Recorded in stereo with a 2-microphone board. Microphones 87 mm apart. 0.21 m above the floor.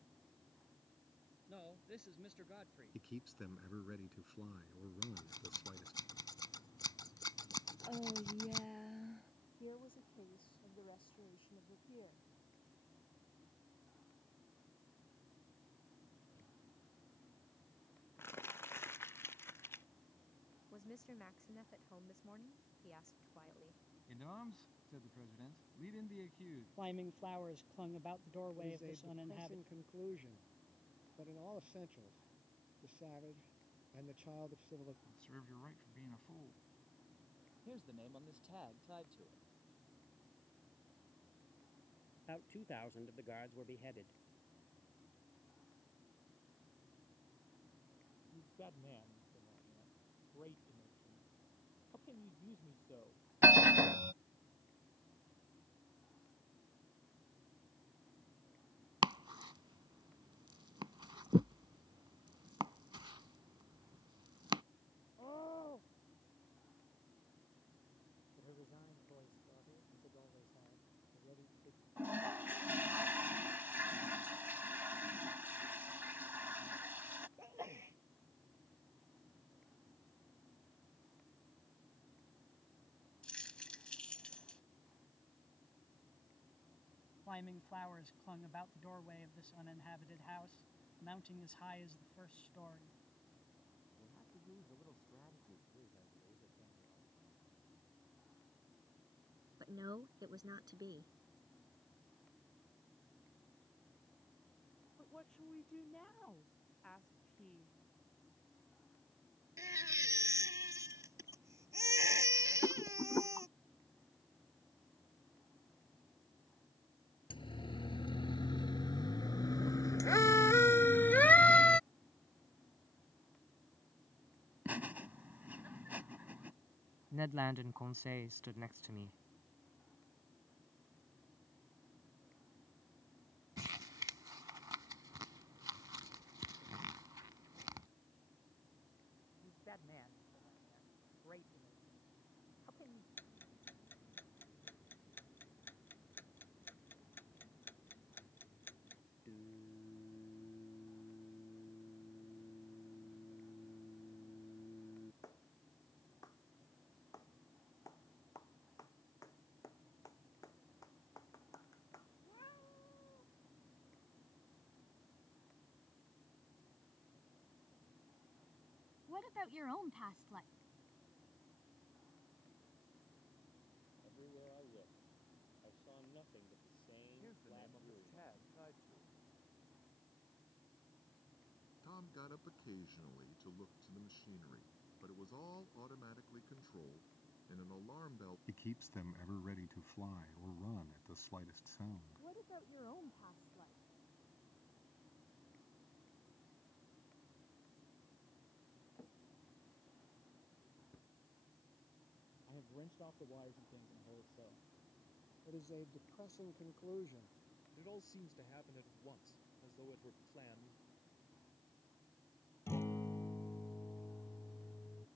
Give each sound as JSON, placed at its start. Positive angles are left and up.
{"t": 1.5, "sound": "a man speaking", "side_deg": -10}
{"t": 2.9, "sound": "a man speaking", "side_deg": 0}
{"t": 5.0, "sound": "scissors", "side_deg": 50}
{"t": 7.8, "sound": "a woman speaking", "side_deg": 0}
{"t": 9.6, "sound": "a woman speaking", "side_deg": 75}
{"t": 16.4, "sound": "crumpling", "side_deg": 30}
{"t": 20.7, "sound": "a woman speaking", "side_deg": 5}
{"t": 24.1, "sound": "a man speaking", "side_deg": 10}
{"t": 26.8, "sound": "a man speaking", "side_deg": -5}
{"t": 28.6, "sound": "a man speaking", "side_deg": -10}
{"t": 35.0, "sound": "a man speaking", "side_deg": 10}
{"t": 37.6, "sound": "a man speaking", "side_deg": -10}
{"t": 42.3, "sound": "a man speaking", "side_deg": 25}
{"t": 48.3, "sound": "a man speaking", "side_deg": 25}
{"t": 53.4, "sound": "a bell", "side_deg": -30}
{"t": 59.0, "sound": "chopping", "side_deg": -60}
{"t": 65.2, "sound": "a scream", "side_deg": 55}
{"t": 68.4, "sound": "a man speaking", "side_deg": 70}
{"t": 72.0, "sound": "a toilet flushing", "side_deg": -25}
{"t": 77.4, "sound": "a sneeze", "side_deg": -30}
{"t": 83.2, "sound": "keys jangling", "side_deg": 15}
{"t": 87.3, "sound": "a man speaking", "side_deg": 15}
{"t": 94.0, "sound": "a man speaking", "side_deg": 10}
{"t": 95.7, "sound": "a man speaking", "side_deg": 35}
{"t": 99.6, "sound": "a woman speaking", "side_deg": -50}
{"t": 105.0, "sound": "a woman speaking", "side_deg": 10}
{"t": 109.6, "sound": "a baby crying", "side_deg": -35}
{"t": 112.6, "sound": "a rattle", "side_deg": 45}
{"t": 117.3, "sound": "a siren", "side_deg": 70}
{"t": 124.7, "sound": "laughter", "side_deg": -20}
{"t": 127.1, "sound": "a man speaking", "side_deg": -25}
{"t": 133.6, "sound": "crumpling", "side_deg": -45}
{"t": 139.4, "sound": "a man speaking", "side_deg": 40}
{"t": 143.2, "sound": "ticking", "side_deg": 20}
{"t": 149.2, "sound": "singing", "side_deg": 30}
{"t": 155.2, "sound": "a clap", "side_deg": 35}
{"t": 162.2, "sound": "a cat meowing", "side_deg": 70}
{"t": 169.1, "sound": "a woman speaking", "side_deg": -10}
{"t": 174.0, "sound": "a man speaking", "side_deg": 70}
{"t": 177.2, "sound": "a man speaking", "side_deg": 30}
{"t": 181.8, "sound": "a man speaking", "side_deg": 55}
{"t": 188.5, "sound": "a man speaking", "side_deg": 30}
{"t": 192.2, "sound": "a woman speaking", "side_deg": 75}
{"t": 198.9, "sound": "a drawer", "side_deg": 25}
{"t": 202.5, "sound": "a man speaking", "side_deg": 55}
{"t": 205.4, "sound": "a man speaking", "side_deg": 40}
{"t": 207.7, "sound": "a man speaking", "side_deg": 45}
{"t": 212.7, "sound": "a guitar", "side_deg": 30}